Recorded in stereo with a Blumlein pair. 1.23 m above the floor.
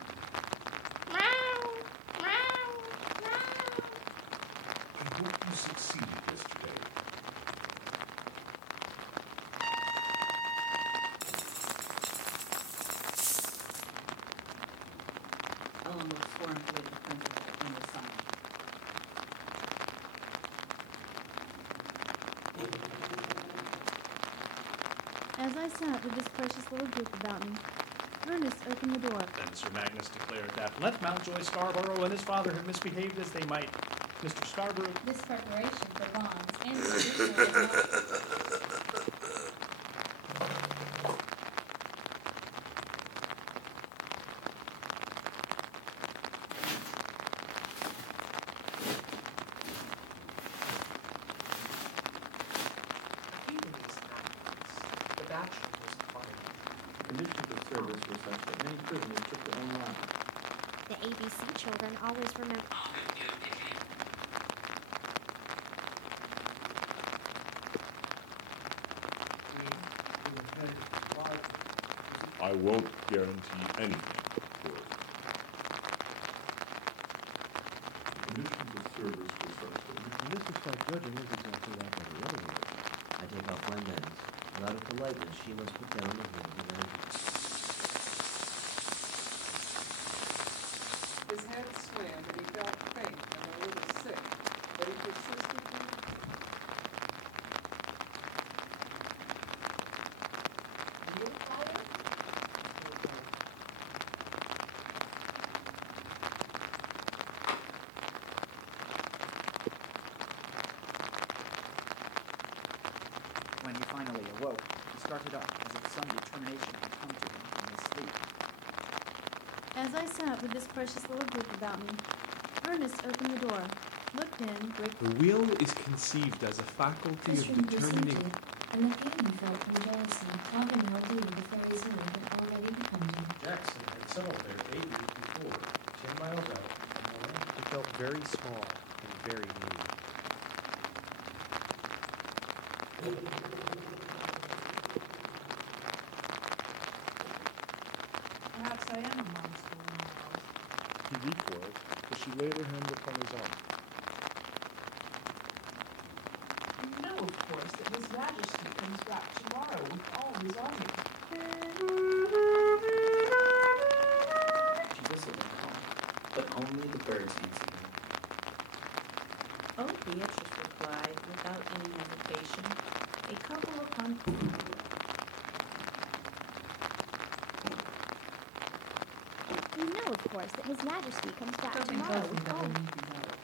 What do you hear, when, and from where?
1.1 s a cat meowing: 5° right, 1.2 m; by 4.0 s 65° left, 2.5 m
5.0 s a man speaking: 70° right, 1.4 m
9.6 s a trumpet: 10° left, 3.5 m
11.2 s a dropped coin: straight ahead, 1.6 m
15.8 s a woman speaking: 25° right, 2.5 m
22.5 s cutlery clinking: 30° left, 5 m
25.4 s a woman speaking: 15° right, 0.6 m
29.4 s a man speaking: straight ahead, 1.6 m
35.0 s a woman speaking: 45° right, 2.5 m
36.7 s laughter: 10° right, 1.3 m
40.3 s footsteps: 20° left, 5.5 m
46.5 s footsteps: 35° left, 5 m
53.3 s a woman speaking: 5° left, 4.5 m
57.0 s a man speaking: 20° right, 4 m
60.9 s a woman speaking: 50° right, 0.6 m
62.7 s whispering: 45° left, 4.5 m
69.4 s a man speaking: 55° left, 2 m
72.4 s a man speaking: 45° left, 1.0 m
78.2 s a man speaking: 15° right, 4 m
80.2 s a man speaking: 15° left, 1.1 m
83.2 s a man speaking: 25° right, 1.6 m
87.1 s frying: 45° left, 4.5 m
91.3 s a woman speaking: straight ahead, 3.5 m
96.1 s a thud: 20° left, 2.5 m
101.0 s a woman speaking: 65° right, 1.7 m
107.5 s tapping: 50° left, 1.3 m
113.6 s a man speaking: 5° left, 1.5 m
119.8 s a woman speaking: 30° left, 1.1 m
125.0 s a man speaking: 55° left, 0.6 m
127.2 s a woman speaking: 65° right, 1.7 m
133.4 s a man speaking: 30° left, 5.5 m
137.6 s a man speaking: 10° left, 1.0 m
143.0 s cutlery clinking: 25° right, 3.5 m
148.5 s a woman speaking: 30° right, 3 m
151.1 s a man speaking: 5° left, 0.7 m
156.8 s a woman speaking: 45° left, 4.5 m
161.3 s a flute: 5° left, 1.7 m
164.9 s a man speaking: 25° left, 5 m
169.8 s a woman speaking: 10° right, 2 m
174.3 s a thud: 10° left, 4.5 m
179.8 s a woman speaking: straight ahead, 0.5 m
181.7 s a woman speaking: 35° right, 4 m